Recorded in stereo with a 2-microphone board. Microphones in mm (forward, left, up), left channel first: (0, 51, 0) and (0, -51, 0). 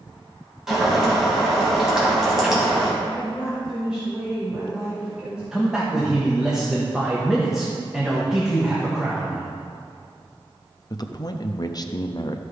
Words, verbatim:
The rat finished weighing my life against... Come back with him in less than five minutes, and I'll give you half a crown. To the point in which the American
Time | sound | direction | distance
0.7 | boiling | 5° right (ahead or behind) | 3.5 m
3.0 | a woman speaking | 15° right (ahead or behind) | 2.5 m
5.5 | a man speaking | 5° right (ahead or behind) | 1.3 m
10.9 | a man speaking | 45° left (ahead or behind) | 0.6 m